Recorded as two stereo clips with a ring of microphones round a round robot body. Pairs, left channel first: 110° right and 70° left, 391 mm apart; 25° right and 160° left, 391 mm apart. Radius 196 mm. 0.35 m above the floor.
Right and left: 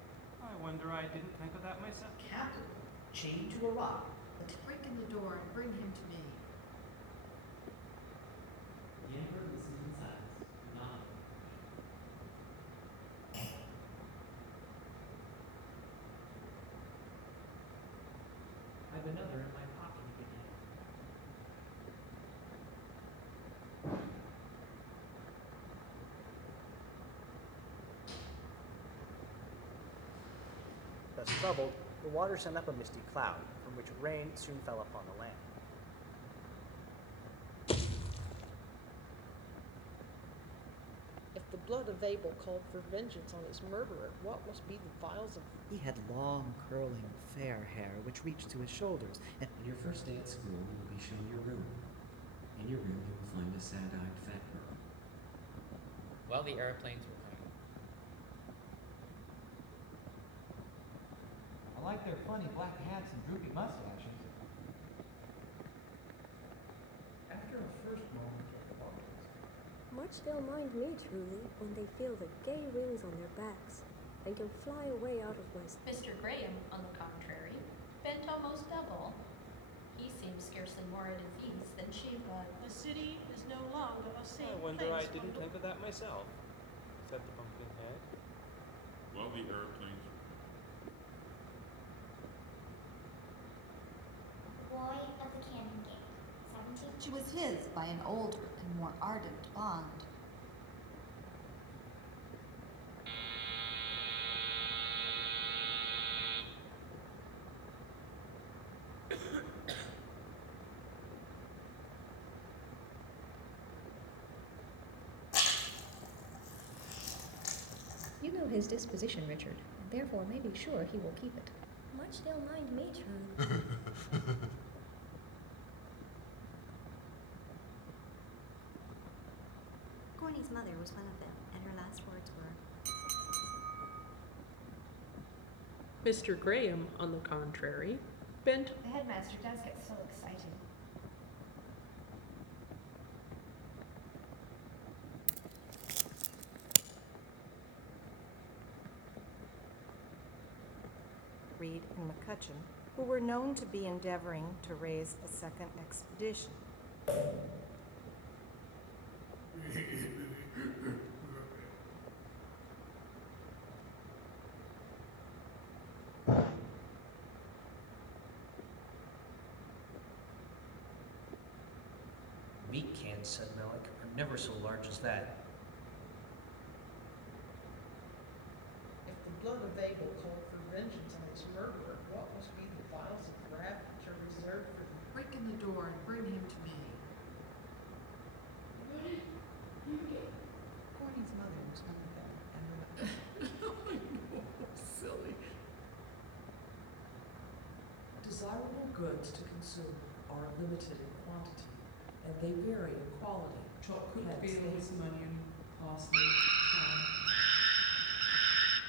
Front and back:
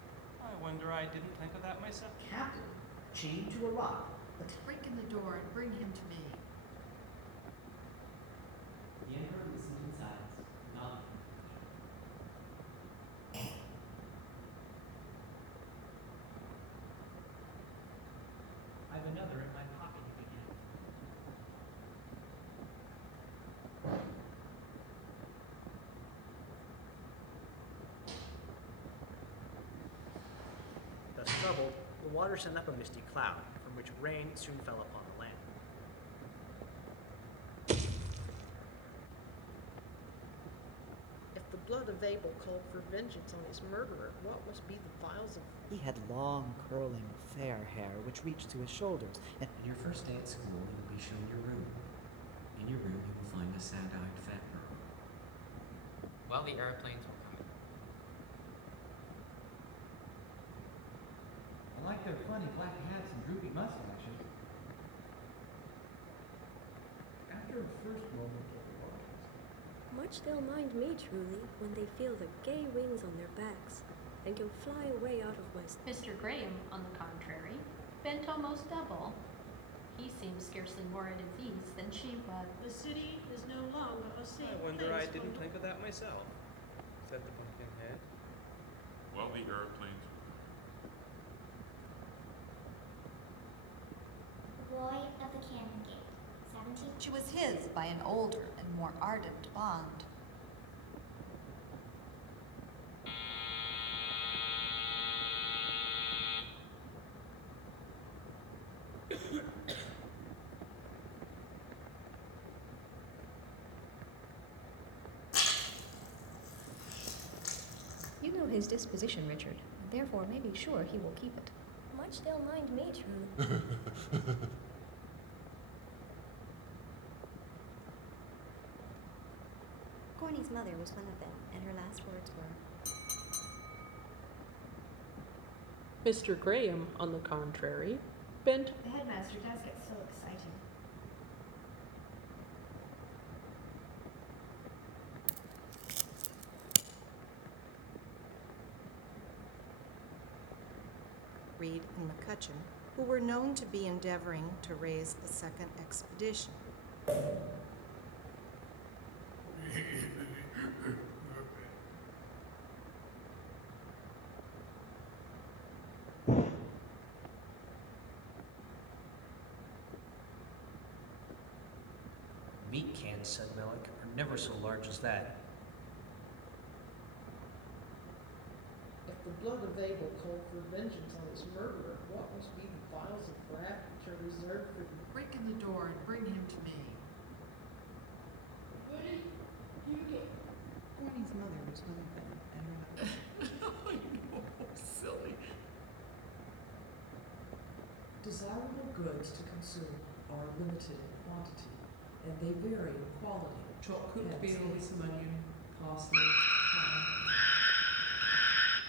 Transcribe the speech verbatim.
I wonder I didn't think of that myself. Captain, chained to a rock. Break in the door and bring him to me. The Emperor listened in silence, not in conclusion. I've another in my pocket again. Thus troubled, the water sent up a misty cloud, from which rain soon fell upon the land. If the blood of Abel called for vengeance on his murderer, what must be the vials of... He had long, curling, fair hair, which reached to his shoulders. And on your first day at school, you will be shown your room. In your room, you will find a sad-eyed fat girl. Well, the airplanes were coming. I like their funny black hats and droopy mustaches. After a first moment of reluctance. Much they'll mind me, truly, when they feel the gay wings on their backs, and can fly away out of my... Mister Graham, on the contrary, bent almost double. He seemed scarcely more at his ease than she was. The city is no longer a safe place. I wonder I didn't think of that myself, said the pumpkin head. Well, the airplanes... Boy of the Cannon Gate, seventeen. She was his by an older and more ardent bond. You know his disposition, Richard, and therefore may be sure he will keep it. Much they'll mind me, truly. Corny's mother was one of them, and her last words were... Mister Graham, on the contrary, bent... The headmaster does get so exciting. Reed and McCutcheon, who were known to be endeavoring to raise a second expedition. Meat cans, said Melick, are never so large as that. If the blood of Abel called for vengeance on his murderer, what must be the vials of wrath which are reserved for him? Break in the door and bring him to me. Corny's mother was one of them, and her... I know, silly. Desirable goods to consume are limited in quantity, and they vary in quality. Chopped cooked veal with some onion, parsley, thyme.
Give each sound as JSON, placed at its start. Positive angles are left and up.
{"t": 0.4, "sound": "a man speaking", "azimuth_deg": 155, "distance_m": 2.5}
{"t": 2.2, "sound": "a man speaking", "azimuth_deg": -105, "distance_m": 9.5}
{"t": 4.7, "sound": "a woman speaking", "azimuth_deg": -160, "distance_m": 4.0}
{"t": 9.1, "sound": "a man speaking", "azimuth_deg": -160, "distance_m": 9.5}
{"t": 13.3, "sound": "a clunk", "azimuth_deg": -115, "distance_m": 8.0}
{"t": 18.9, "sound": "a man speaking", "azimuth_deg": 150, "distance_m": 6.0}
{"t": 23.8, "sound": "a thud", "azimuth_deg": 165, "distance_m": 4.5}
{"t": 28.1, "sound": "a rattle", "azimuth_deg": -160, "distance_m": 7.5}
{"t": 31.2, "sound": "a man speaking", "azimuth_deg": -5, "distance_m": 1.1}
{"t": 37.7, "sound": "a pop", "azimuth_deg": -165, "distance_m": 1.5}
{"t": 41.4, "sound": "a woman speaking", "azimuth_deg": 5, "distance_m": 1.0}
{"t": 45.7, "sound": "a man speaking", "azimuth_deg": 100, "distance_m": 0.8}
{"t": 49.6, "sound": "a man speaking", "azimuth_deg": 135, "distance_m": 5.0}
{"t": 56.3, "sound": "a man speaking", "azimuth_deg": 5, "distance_m": 1.6}
{"t": 61.7, "sound": "a man speaking", "azimuth_deg": -80, "distance_m": 2.0}
{"t": 67.3, "sound": "a man speaking", "azimuth_deg": -85, "distance_m": 5.5}
{"t": 69.9, "sound": "a woman speaking", "azimuth_deg": 175, "distance_m": 0.9}
{"t": 75.9, "sound": "a woman speaking", "azimuth_deg": -115, "distance_m": 3.5}
{"t": 82.6, "sound": "a woman speaking", "azimuth_deg": 30, "distance_m": 3.0}
{"t": 84.4, "sound": "a man speaking", "azimuth_deg": -50, "distance_m": 1.3}
{"t": 89.1, "sound": "a man speaking", "azimuth_deg": 140, "distance_m": 3.0}
{"t": 94.6, "sound": "a woman speaking", "azimuth_deg": -140, "distance_m": 8.5}
{"t": 97.0, "sound": "a woman speaking", "azimuth_deg": 145, "distance_m": 3.0}
{"t": 103.1, "sound": "a buzzer", "azimuth_deg": 5, "distance_m": 1.8}
{"t": 109.1, "sound": "a cough", "azimuth_deg": 85, "distance_m": 5.0}
{"t": 115.3, "sound": "a splash", "azimuth_deg": -80, "distance_m": 3.5}
{"t": 118.2, "sound": "a woman speaking", "azimuth_deg": 125, "distance_m": 1.5}
{"t": 121.9, "sound": "a woman speaking", "azimuth_deg": 125, "distance_m": 2.0}
{"t": 123.4, "sound": "laughter", "azimuth_deg": -130, "distance_m": 1.4}
{"t": 130.2, "sound": "a woman speaking", "azimuth_deg": -145, "distance_m": 1.6}
{"t": 132.8, "sound": "a clink", "azimuth_deg": 55, "distance_m": 4.5}
{"t": 136.1, "sound": "a woman speaking", "azimuth_deg": -140, "distance_m": 0.9}
{"t": 138.8, "sound": "a woman speaking", "azimuth_deg": 30, "distance_m": 2.5}
{"t": 145.3, "sound": "scissors", "azimuth_deg": 100, "distance_m": 0.5}
{"t": 151.6, "sound": "a woman speaking", "azimuth_deg": 165, "distance_m": 0.9}
{"t": 157.1, "sound": "a pop", "azimuth_deg": -120, "distance_m": 8.5}
{"t": 159.5, "sound": "laughter", "azimuth_deg": 150, "distance_m": 5.5}
{"t": 166.3, "sound": "a thud", "azimuth_deg": -95, "distance_m": 1.4}
{"t": 172.6, "sound": "a man speaking", "azimuth_deg": 115, "distance_m": 3.0}
{"t": 179.1, "sound": "a woman speaking", "azimuth_deg": -100, "distance_m": 5.0}
{"t": 185.1, "sound": "a woman speaking", "azimuth_deg": -165, "distance_m": 4.0}
{"t": 188.8, "sound": "a child speaking", "azimuth_deg": -170, "distance_m": 6.0}
{"t": 191.0, "sound": "a woman speaking", "azimuth_deg": 90, "distance_m": 5.5}
{"t": 193.0, "sound": "a giggle", "azimuth_deg": 130, "distance_m": 3.0}
{"t": 198.2, "sound": "a woman speaking", "azimuth_deg": -90, "distance_m": 5.0}
{"t": 203.8, "sound": "a woman speaking", "azimuth_deg": -150, "distance_m": 5.0}
{"t": 206.1, "sound": "a scream", "azimuth_deg": 60, "distance_m": 2.5}